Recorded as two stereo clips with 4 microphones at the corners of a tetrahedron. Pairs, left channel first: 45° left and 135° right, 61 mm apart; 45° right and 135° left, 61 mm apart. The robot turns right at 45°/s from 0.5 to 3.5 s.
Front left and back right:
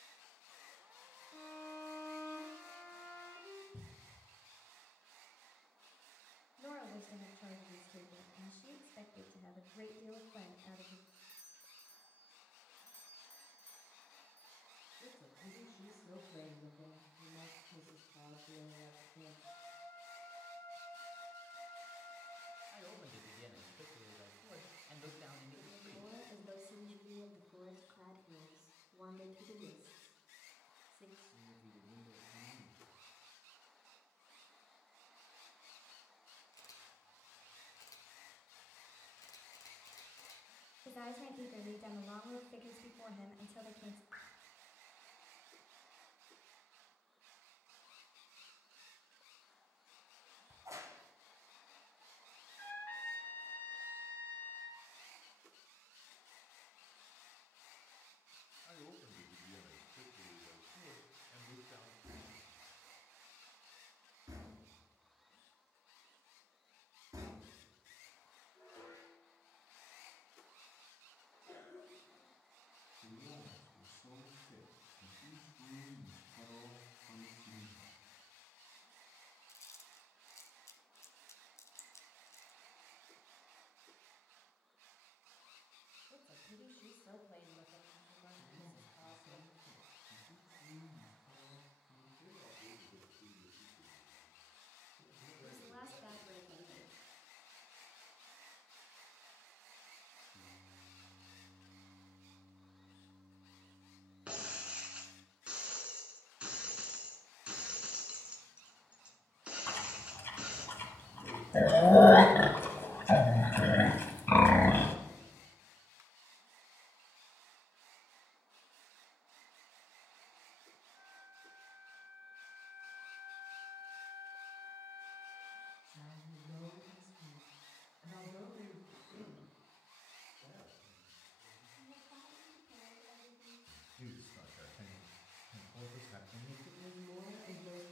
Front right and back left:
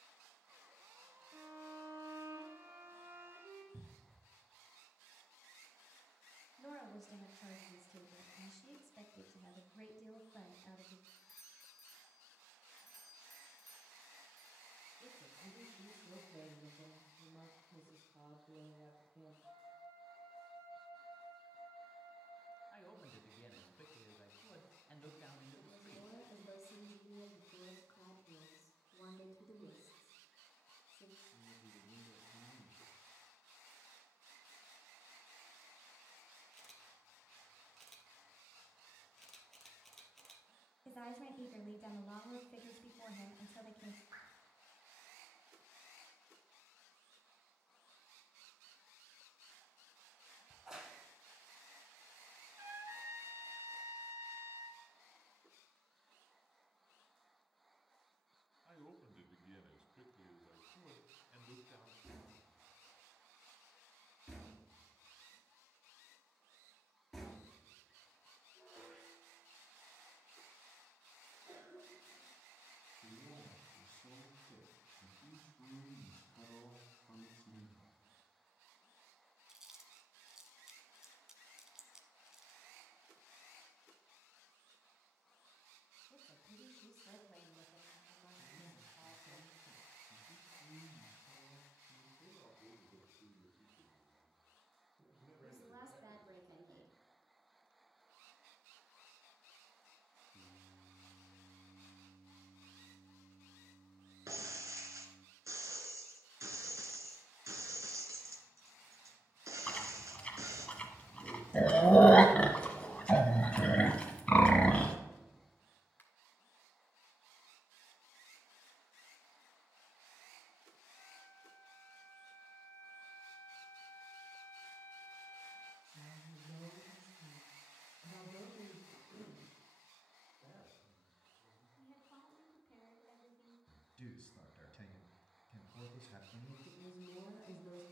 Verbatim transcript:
Nora was to have charge of his treatment, and she expected to have a great deal of fun out of it. It's a pity she's no friend with him, remarked Missus Cobb, blowing out the camp. I opened it again as quickly as I could, and looked down into the street. Nora, as though seeing the view of the forest-clad hills, wandered to the lists. Six. Maybe the window of the His eyes went eagerly down the long row of figures before him until they came to... I opened it again as quickly as I could and looked down. The walls were so thick that each room was cut off from its neighbor. It's a pity she's so plain looking. Missus Carlson. It was the last bad break I did. Dude, it's not our thing. And all this happening.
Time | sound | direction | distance
1.3 | a violin | 45° left | 3 m
3.7 | a cupboard door | 175° right | 0.7 m
6.6 | a woman speaking | 35° left | 1.4 m
11.1 | a doorbell | 140° right | 3 m
15.0 | a woman speaking | 75° left | 3.5 m
19.4 | a flute | 115° left | 3.5 m
22.7 | a man speaking | 70° right | 1.3 m
25.6 | a woman speaking | 60° right | 2 m
31.2 | a man speaking | 80° right | 1.8 m
36.5 | a camera shutter | 40° left | 1.8 m
40.9 | a woman speaking | 20° right | 0.9 m
44.1 | dripping | 140° left | 3.5 m
50.5 | a crack | 150° right | 1.7 m
52.6 | a trumpet | 100° left | 2 m
58.6 | a man speaking | 75° left | 1.4 m
62.0 | knocking | 140° right | 2 m
68.5 | dishes clattering | 40° left | 3 m
71.5 | a cough | 100° left | 4 m
73.0 | a man speaking | 15° left | 2.5 m
79.5 | chewing | 55° left | 1.2 m
86.1 | a woman speaking | 25° left | 1.5 m
88.4 | a man speaking | 20° left | 3 m
92.2 | a man speaking | 65° left | 3.5 m
95.4 | a woman speaking | 135° left | 2.5 m
100.3 | singing | 140° right | 1.1 m
104.3 | breaking glass | 155° left | 1.7 m
109.7 | chewing | 15° left | 1.3 m
116.0 | a finger snap | 100° right | 1.9 m
121.0 | a flute | 90° right | 0.9 m
125.8 | a woman speaking | 115° left | 4.5 m
128.9 | a cough | 150° left | 2.5 m
130.4 | a man speaking | 60° left | 5 m
131.8 | a woman speaking | 105° right | 2.5 m
133.7 | a man speaking | 10° left | 1.5 m
136.7 | a woman speaking | straight ahead | 3 m